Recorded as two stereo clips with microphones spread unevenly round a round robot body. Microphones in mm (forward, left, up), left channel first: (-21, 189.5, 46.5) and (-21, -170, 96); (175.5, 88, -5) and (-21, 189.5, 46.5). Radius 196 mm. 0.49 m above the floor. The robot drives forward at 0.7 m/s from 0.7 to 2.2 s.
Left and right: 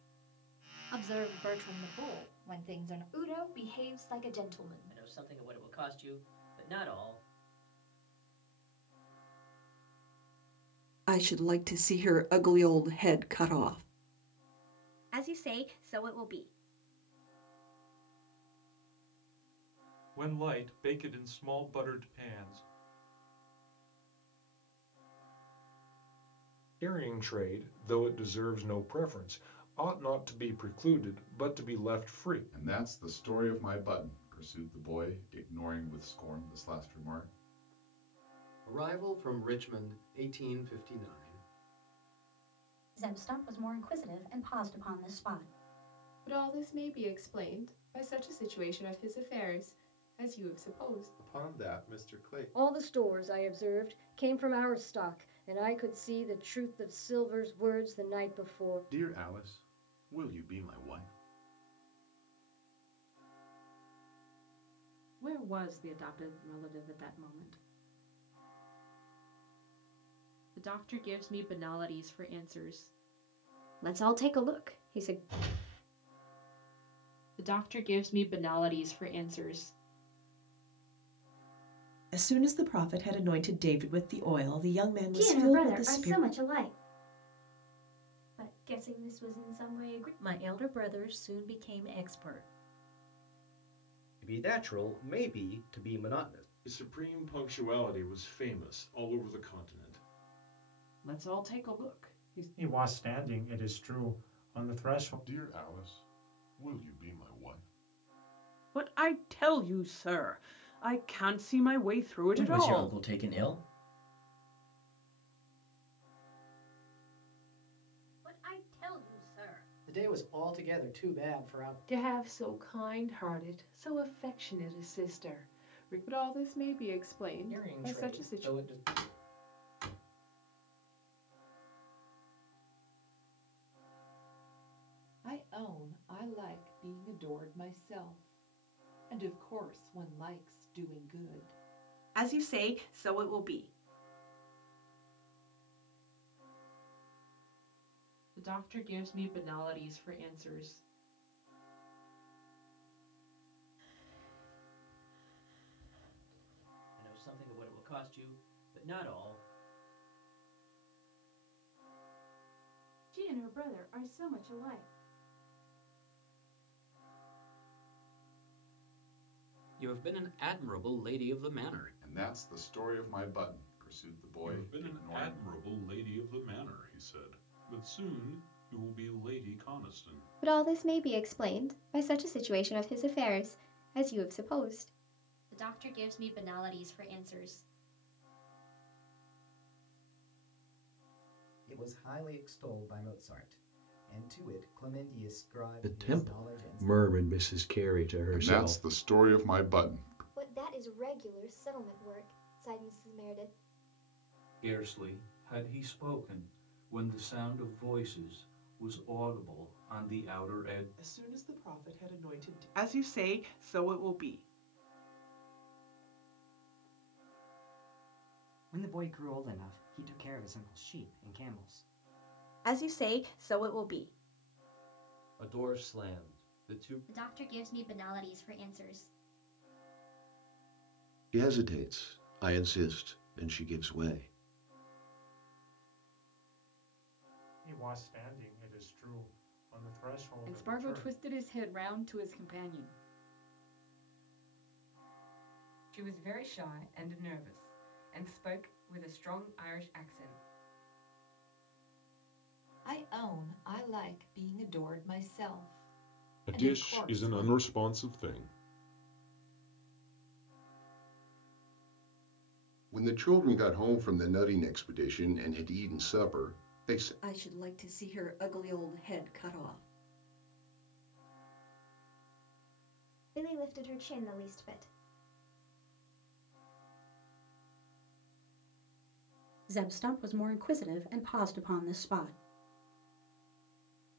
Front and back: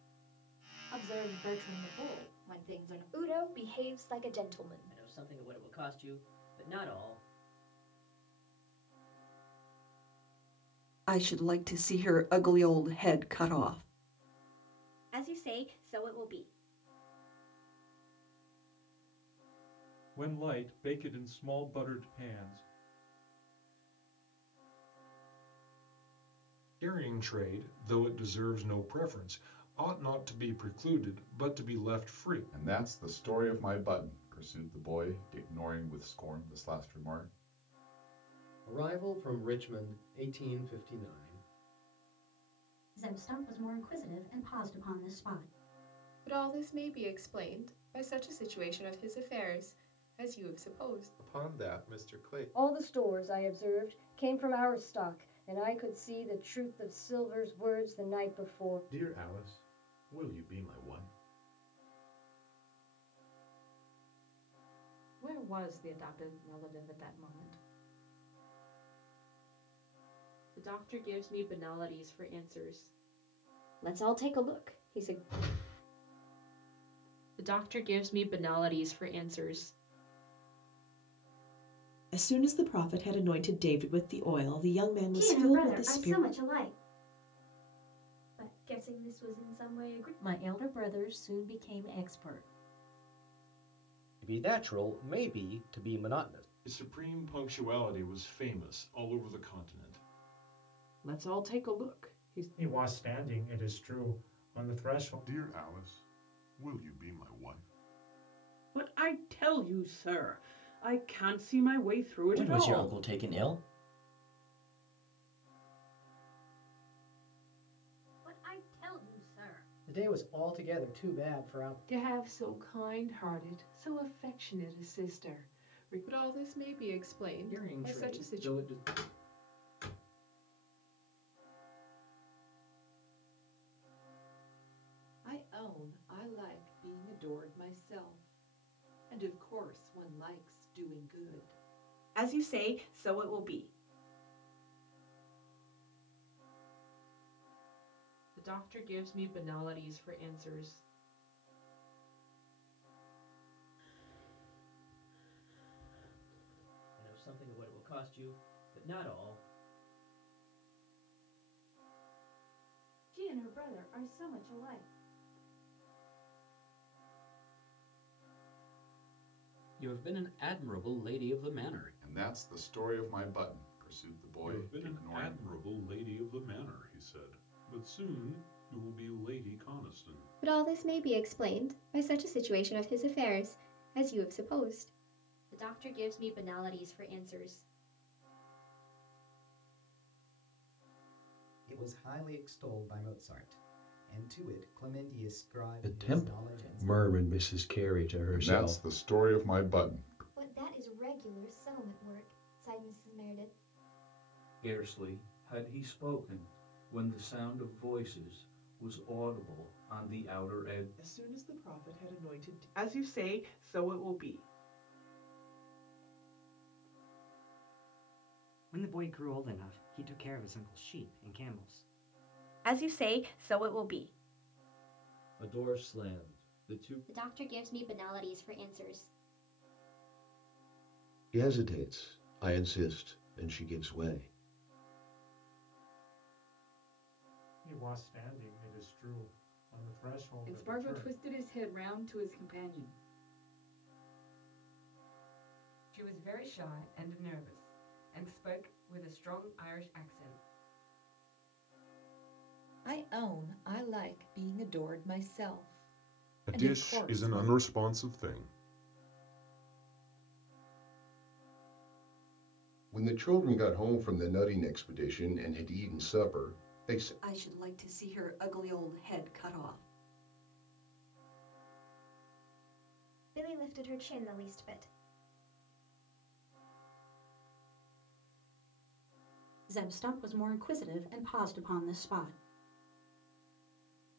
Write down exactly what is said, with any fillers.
Observe Bertrand the Bull. When things are Udo behaves like a gentleman. I know something of what it will cost you, but not all. I should like to see her ugly old head cut off. As you say, so it will be. When light, bake it in small buttered pans. Carrying trade, though it deserves no preference, ought not to be precluded, but to be left free. And that's the story of my button, pursued the boy, ignoring with scorn this last remark. Arrival from Richmond, eighteen fifty-nine. Zebstump was more inquisitive and paused upon this spot. But all this may be explained by such a situation of his affairs as you have supposed. Upon that, Mister Clay. All the stores, I observed, came from our stock, and I could see the truth of Silver's words the night before. Dear Alice, will you be my wife? Where was the adopted relative at that moment? The doctor gives me banalities for answers. Let's all take a look, he said. The doctor gives me banalities for answers. As soon as the prophet had anointed David with the oil, the young man was filled with the Spirit. She and her brother are so much alike. But guessing this was in some way agreed. My elder brothers soon became expert. To be natural may be to be monotonous. His supreme punctuality was famous all over the continent. Let's all take a look. He's... He was standing, it is true, on the threshold. Dear Alice, will you be my wife? But I tell you, sir, I can't see my way through it when at all. When was your uncle taken ill? But I tell you, sir. The day was altogether too bad for our... To have so kind-hearted, so affectionate a sister. But all this may be explained Hearing by such a situation. I own I like being adored myself. And of course one likes doing good. As you say, so it will be. The doctor gives me banalities for answers. I know something of what it will cost you, but not all. She and her brother are so much alike. You have been an admirable lady of the manor. And that's the story of my button, pursued the boy. You have been an admirable lady of the manor, he said. But soon you will be Lady Coniston. But all this may be explained by such a situation of his affairs as you have supposed. The doctor gives me banalities for answers. It was highly extolled by Mozart. And to it Clementi ascribed the his knowledge and... murmured Missus Carey to herself. And that's the story of my button. But that is regular settlement work, sighed Missus Meredith. Scarcely had he spoken when the sound of voices was audible on the outer edge. As soon as the prophet had anointed... As you say, so it will be. When the boy grew old enough, he took care of his uncle's sheep and camels. As you say, so it will be. A door slammed. The two... The doctor gives me banalities for answers. She hesitates. I insist, and she gives way. He was standing, it is true, on the threshold. And Spargo twisted his head round to his companion. She was very shy and nervous, and spoke with a strong Irish accent. I own I like being adored myself. A dish is an unresponsive thing. When the children got home from the nutting expedition and had eaten supper, they said, I should like to see her ugly old head cut off. Billy lifted her chin the least bit. Zebstump was more inquisitive and paused upon this spot.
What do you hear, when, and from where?
0.9 s a woman speaking: 105° right, 0.8 m; by 3.0 s 160° right, 1.3 m
3.1 s a woman speaking: 115° left, 1.9 m
4.9 s a man speaking: 115° right, 2.5 m
11.1 s a woman speaking: 45° right, 0.6 m
15.1 s a woman speaking: 145° right, 0.8 m
20.2 s a man speaking: 100° right, 1.6 m
26.8 s a man speaking: 170° left, 1.5 m
32.5 s a man speaking: 120° left, 2.5 m
38.7 s a man speaking: 105° right, 2.5 m
43.0 s a woman speaking: 100° right, 3.5 m
46.3 s a woman speaking: 100° left, 2.0 m
51.2 s a man speaking: 135° left, 1.7 m
52.5 s a woman speaking: 55° right, 0.8 m
58.9 s a man speaking: 115° right, 0.9 m
65.2 s a woman speaking: 120° right, 1.2 m
70.6 s a woman speaking: 115° right, 0.7 m
73.8 s a woman speaking: 130° right, 0.9 m
75.3 s a whoosh: 115° right, 4 m
77.4 s a woman speaking: 130° left, 1.2 m
82.1 s a woman speaking: 30° right, 0.9 m
85.1 s a woman speaking: 150° right, 1.7 m
88.4 s a woman speaking: 125° right, 2.5 m
90.2 s a woman speaking: 55° right, 0.9 m
94.2 s a man speaking: 80° left, 0.9 m
96.7 s a man speaking: 140° left, 2.5 m
101.0 s a woman speaking: 75° left, 1.3 m
102.6 s a man speaking: 140° right, 2 m
105.3 s a man speaking: 60° left, 1.1 m
108.8 s a woman speaking: 160° left, 0.7 m
112.3 s a man speaking: 90° left, 1.3 m
118.2 s a woman speaking: 115° right, 3 m
119.9 s a man speaking: 105° right, 1.9 m
121.9 s a woman speaking: 175° left, 1.8 m
126.1 s a woman speaking: 165° left, 1.1 m
127.5 s a man speaking: 95° right, 3 m
128.9 s a cupboard door: 65° right, 1.3 m
135.2 s a woman speaking: 160° right, 1.3 m
142.2 s a woman speaking: 140° right, 1.4 m
148.4 s a woman speaking: 140° right, 1.8 m
153.8 s whispering: 85° right, 3 m
157.0 s a man speaking: 70° right, 2.5 m
163.1 s a woman speaking: 90° right, 1.2 m
169.8 s a man speaking: 70° right, 0.9 m
172.0 s a man speaking: 130° left, 2 m
174.4 s a man speaking: 120° right, 2.5 m
180.4 s a woman speaking: 165° left, 1.0 m
185.5 s a woman speaking: 115° right, 2.5 m
191.7 s a man speaking: 140° left, 3 m
195.8 s a man speaking: 55° right, 0.7 m
198.3 s a man speaking: 80° right, 0.8 m
200.4 s a woman speaking: 175° left, 2 m
204.6 s a man speaking: 115° right, 3 m
211.0 s a woman speaking: 110° right, 3 m
212.8 s a woman speaking: 105° right, 0.9 m
218.7 s a man speaking: 10° right, 1.1 m
222.7 s a woman speaking: 45° left, 0.7 m
225.4 s a man speaking: 80° right, 1.8 m
227.1 s a woman speaking: 75° left, 1.4 m
231.3 s a man speaking: 95° right, 0.7 m
237.6 s a man speaking: 100° right, 3 m
240.5 s a man speaking: 150° right, 1.1 m
245.9 s a woman speaking: 105° right, 3.5 m
252.8 s a woman speaking: 105° left, 1.6 m
256.5 s a man speaking: 65° left, 0.7 m
262.9 s a man speaking: 105° right, 1.0 m
267.2 s a woman speaking: 150° left, 1.7 m
273.4 s a woman speaking: 165° left, 2 m
279.7 s a woman speaking: 140° right, 1.3 m